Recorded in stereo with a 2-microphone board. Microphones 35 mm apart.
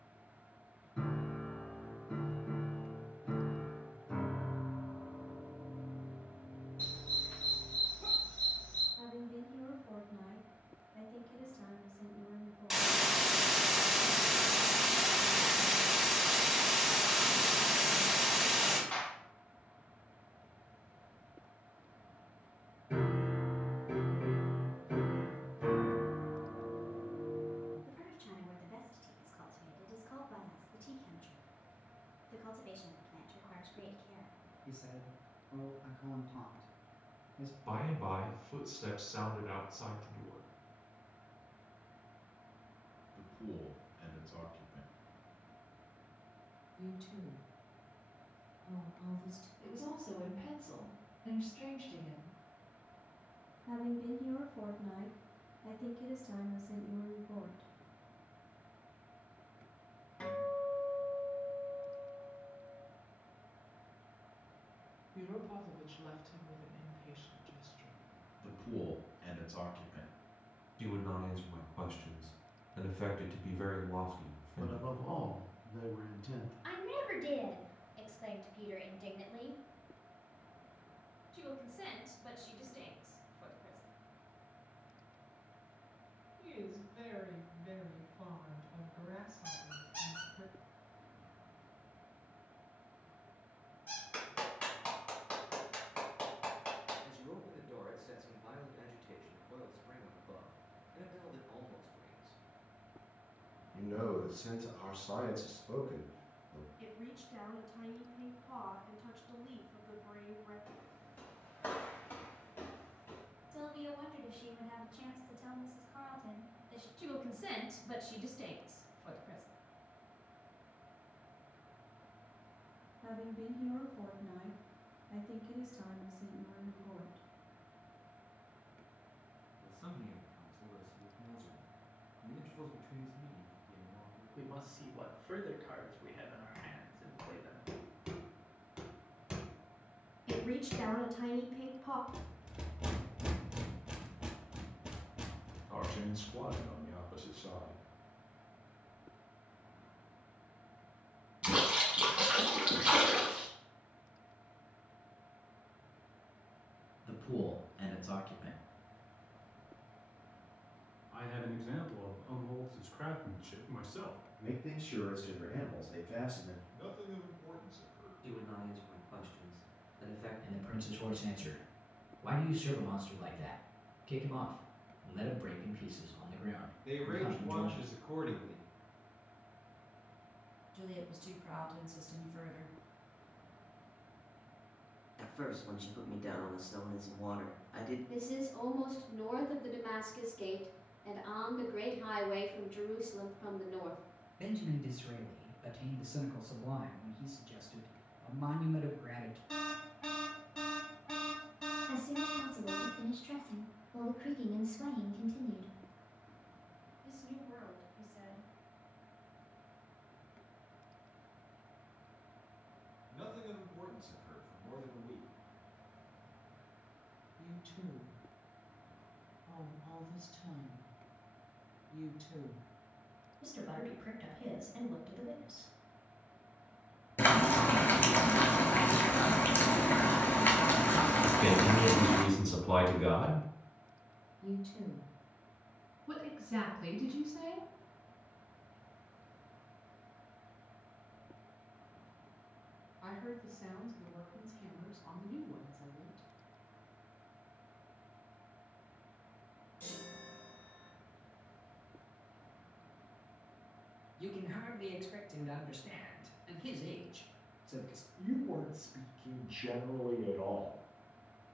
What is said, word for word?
Having been here a fortnight, I think it is time to send you a report. The part of China where the best teak is cultivated is called by us the tea country. The cultivation of the plant requires great care. he said. Oh, I call him Pont. His By and by, footsteps sounded outside the door. The pool and its occupant. You too. Oh, August. It was also in pencil and strange to him. Having been here a fortnight, I think it is time I sent you a report. Fyodor Pavlovich left him with an impatient gesture. The pool and its occupant. He would not answer my questions, and affected to be very lofty and offended. But above all, they were intent. I never did! Exclaimed Peter indignantly. She will consent, but she disdains, for the present. He is very, very fond of grasshoppers and crickets. As you open the door, it sets in violent agitation a coiled spring up above, and a bell that almost rings. You know that since our science has spoken, the... It reached down a tiny pink paw and touched a leaf of the brave red... Sylvia wondered if she would have a chance to tell Missus Carleton that she, she will consent, but she disdains, for the present. Having been here a fortnight, I think it is time I sent you a report. The summoning of the council rested with Mazarin. The intervals between its meetings became longer. We must see what further cards we have in our hands and play them. It reached down a tiny pink paw. D'Artagnan's squadron on the opposite side. The pool and its occupant. I had an example of Umholtz's craftsmanship myself. Make the insurance to their animals they fasten them. Nothing of importance occurred. He would not answer my questions. An effect. And the prince's horse answered, "Why do you serve a monster like that? Kick him off, and let him break in pieces on the ground." They arranged watches accordingly. Juliet was too proud to insist any further. At first, when she put me down on the stone in some water, I did... This is almost north of the Damascus Gate, and on the great highway from Jerusalem from the north. Benjamin Disraeli attained the cynical sublime when he suggested a monument of gratitude. As soon as possible, he finished dressing, while the creaking and swaying continued. This new world, he said. Nothing of importance occurred for more than a week. You too. Oh, all this time. You too. Mister Butterby pricked up his and looked at the witness. Can any of these reasons apply to God? You too. What exactly did you say? I heard the sounds of the workmen's hammers on the new one as I went. You can hardly expect him to understand, at his age, said the... You weren't speaking generally at all.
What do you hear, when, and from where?
1.0 s a piano: 25° left (ahead or behind), 0.6 m
6.8 s a dog barking: 65° left (ahead or behind), 1.9 m
9.0 s a woman speaking: 35° left (ahead or behind), 1.9 m
12.7 s a hiss: 5° right (ahead or behind), 0.7 m
18.9 s a clap: 35° left (ahead or behind), 1.1 m
22.9 s a piano: 30° right (ahead or behind), 1.3 m
27.9 s a woman speaking: 50° left (ahead or behind), 2 m
34.6 s a man speaking: 40° left (ahead or behind), 2 m
37.7 s a man speaking: 15° right (ahead or behind), 1.6 m
43.1 s a man speaking: 25° left (ahead or behind), 2 m
46.8 s a woman speaking: 20° left (ahead or behind), 1.5 m
49.6 s a woman speaking: 40° left (ahead or behind), 1.6 m
53.7 s a woman speaking: 5° left (ahead or behind), 1.3 m
60.2 s a guitar: 30° left (ahead or behind), 0.8 m
65.2 s a woman speaking: 20° left (ahead or behind), 1.0 m
68.4 s a man speaking: 30° left (ahead or behind), 1.8 m
70.8 s a man speaking: 25° left (ahead or behind), 1.2 m
74.6 s a man speaking: 35° left (ahead or behind), 1.4 m
76.6 s a woman speaking: 15° left (ahead or behind), 1.0 m
81.3 s a woman speaking: 20° left (ahead or behind), 1.5 m
86.4 s a woman speaking: 20° right (ahead or behind), 1.4 m
89.4 s a squeak: 65° left (ahead or behind), 1.6 m
94.1 s a clap: 35° left (ahead or behind), 1.2 m
97.0 s a man speaking: 25° right (ahead or behind), 1.0 m
103.7 s a man speaking: 20° left (ahead or behind), 1.2 m
106.8 s a woman speaking: centre (ahead or behind), 1.2 m
110.7 s footsteps: 40° left (ahead or behind), 1.7 m; by 113.2 s 85° left, 1.6 m
113.5 s a woman speaking: 30° right (ahead or behind), 1.6 m
117.0 s a woman speaking: 15° left (ahead or behind), 2 m
123.0 s a woman speaking: 20° right (ahead or behind), 1.4 m
129.6 s a man speaking: 20° left (ahead or behind), 1.3 m
134.3 s a man speaking: 20° right (ahead or behind), 1.2 m
136.6 s knocking: 25° right (ahead or behind), 1.5 m
140.3 s a woman speaking: 5° left (ahead or behind), 1.2 m
142.1 s a rattle: 30° right (ahead or behind), 0.7 m
145.7 s a man speaking: 20° right (ahead or behind), 1.1 m
151.4 s a splash: 35° right (ahead or behind), 1.0 m
157.1 s a man speaking: 50° left (ahead or behind), 1.6 m
161.1 s a man speaking: 15° right (ahead or behind), 1.7 m
164.4 s a man speaking: 40° left (ahead or behind), 1.5 m
166.7 s a man speaking: 10° left (ahead or behind), 1.8 m
168.2 s a man speaking: 40° left (ahead or behind), 1.6 m
170.4 s a man speaking: 45° right (ahead or behind), 1.7 m
176.8 s a man speaking: 25° right (ahead or behind), 1.8 m
180.7 s a woman speaking: 35° right (ahead or behind), 1.3 m
185.2 s a man speaking: 25° left (ahead or behind), 1.8 m
188.1 s a woman speaking: 35° left (ahead or behind), 2 m
194.4 s a man speaking: 40° right (ahead or behind), 1.9 m
199.5 s an alarm: 20° left (ahead or behind), 0.7 m
201.9 s a woman speaking: 30° left (ahead or behind), 1.9 m
207.0 s a woman speaking: centre (ahead or behind), 1.8 m
213.1 s a man speaking: 30° right (ahead or behind), 2 m
217.4 s a woman speaking: 30° left (ahead or behind), 1.3 m
223.4 s a woman speaking: 30° right (ahead or behind), 1.6 m
227.2 s frying: 85° left, 0.5 m
231.2 s a man speaking: 5° right (ahead or behind), 1.8 m
234.4 s a woman speaking: 30° left (ahead or behind), 1.3 m
236.1 s a woman speaking: 35° right (ahead or behind), 2 m
243.0 s a woman speaking: 30° left (ahead or behind), 1.1 m
249.8 s a chime: 65° left (ahead or behind), 1.8 m
254.2 s a man speaking: 15° right (ahead or behind), 1.5 m
258.2 s a man speaking: 20° right (ahead or behind), 1.0 m